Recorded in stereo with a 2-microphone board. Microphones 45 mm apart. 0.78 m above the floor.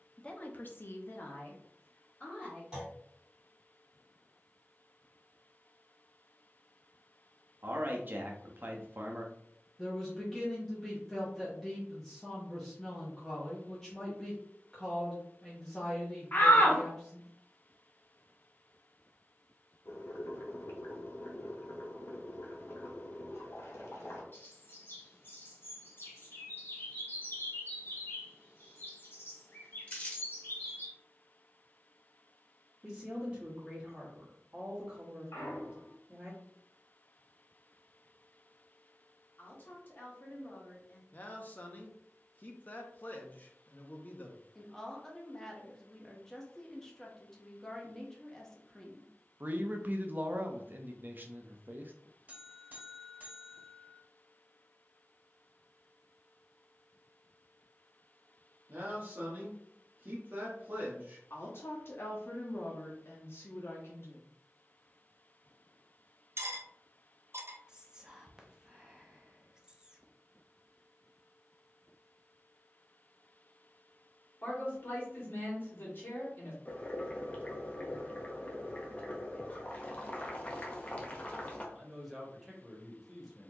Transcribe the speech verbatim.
Then I perceive that I, I, All right, Jack, replied the farmer. There was beginning to be felt that deep and sombrous melancholy which might be called anxiety over the absent. We sailed into a great harbor, all the color of gold, and I... I'll talk to Alfred and Robert and... Now, Sonny, keep that pledge, and it will be the... In all other matters, we are justly instructed to regard nature as supreme. Free, repeated Laura, with indignation in her face. Now, Sonny, keep that pledge. I'll talk to Alfred and Robert and see what I can do. Subverse. Argos placed this man to the chair in a... I knows how particular he pleased me.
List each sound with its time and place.
0.2 s a woman speaking: 20° left (ahead or behind), 0.8 m; by 2.6 s 30° left (ahead or behind), 2.0 m
2.7 s a clunk: 20° right (ahead or behind), 1.7 m
7.6 s a man speaking: 45° right (ahead or behind), 0.8 m
9.8 s a man speaking: 5° left (ahead or behind), 1.0 m
16.3 s a shout: 35° left (ahead or behind), 0.8 m
19.9 s boiling: 75° left (ahead or behind), 1.2 m
24.3 s a bird: 55° left (ahead or behind), 1.6 m
29.9 s crumpling: 25° left (ahead or behind), 1.5 m
32.8 s a woman speaking: 25° right (ahead or behind), 1.7 m
35.3 s a clunk: 80° left, 1.3 m
39.4 s a woman speaking: 40° left (ahead or behind), 1.6 m
41.1 s a man speaking: 40° left (ahead or behind), 0.8 m
44.5 s a woman speaking: 10° left (ahead or behind), 0.9 m
49.4 s a man speaking: 40° right (ahead or behind), 0.5 m
52.3 s a buzzer: 35° right (ahead or behind), 1.4 m
58.7 s a man speaking: 45° right (ahead or behind), 1.0 m
61.3 s a woman speaking: 60° left (ahead or behind), 1.0 m
66.4 s cutlery clinking: 65° right (ahead or behind), 0.5 m
67.7 s whispering: 15° right (ahead or behind), 0.7 m
74.4 s a man speaking: 50° left (ahead or behind), 1.9 m
76.7 s boiling: 30° left (ahead or behind), 0.8 m
81.8 s a man speaking: 5° right (ahead or behind), 1.1 m